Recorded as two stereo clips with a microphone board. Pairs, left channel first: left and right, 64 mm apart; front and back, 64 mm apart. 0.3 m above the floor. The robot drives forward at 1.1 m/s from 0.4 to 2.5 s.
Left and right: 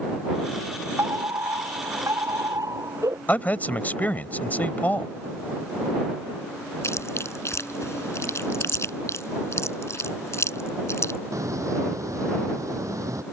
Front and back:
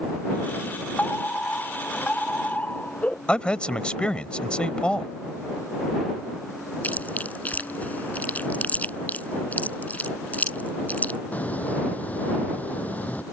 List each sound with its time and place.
1.0 s a fire alarm: 65° right; by 3.2 s 70° right
3.3 s a man speaking: 60° left
6.8 s chewing: 60° left
11.3 s a hiss: 65° right